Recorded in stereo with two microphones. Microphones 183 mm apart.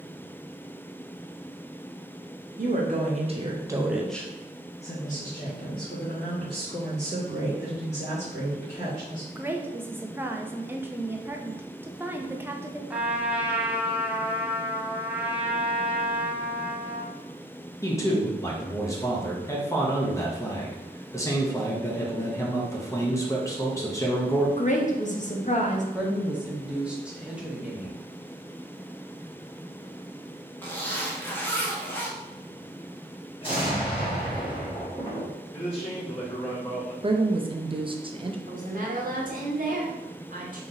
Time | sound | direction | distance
2.6 | a woman speaking | 50° right (ahead or behind) | 1.1 m
9.3 | a woman speaking | 10° right (ahead or behind) | 0.5 m
12.9 | a trumpet | 5° right (ahead or behind) | 0.9 m
17.8 | a man speaking | 15° left (ahead or behind) | 0.9 m
24.6 | a woman speaking | 40° left (ahead or behind) | 0.8 m
25.9 | a woman speaking | 5° right (ahead or behind) | 1.1 m
30.6 | a zipper | 10° left (ahead or behind) | 0.9 m
33.4 | an explosion | 30° left (ahead or behind) | 1.8 m
35.5 | a man speaking | 30° left (ahead or behind) | 2 m
37.0 | a woman speaking | 30° right (ahead or behind) | 0.5 m
38.5 | a woman speaking | 50° right (ahead or behind) | 1.4 m